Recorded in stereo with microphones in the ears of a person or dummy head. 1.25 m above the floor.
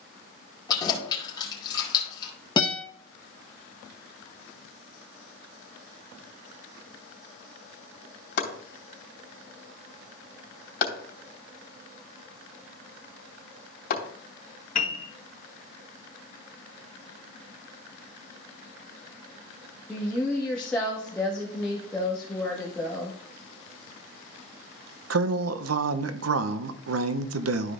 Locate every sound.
0.7 s keys jangling: 20° left (ahead or behind), 2 m
2.6 s a guitar: 25° left (ahead or behind), 1.2 m
8.4 s chopping: 50° left (ahead or behind), 3 m
14.8 s a piano: 45° left (ahead or behind), 1.1 m
19.9 s a woman speaking: centre (ahead or behind), 1.5 m
25.1 s a man speaking: 70° right (ahead or behind), 0.6 m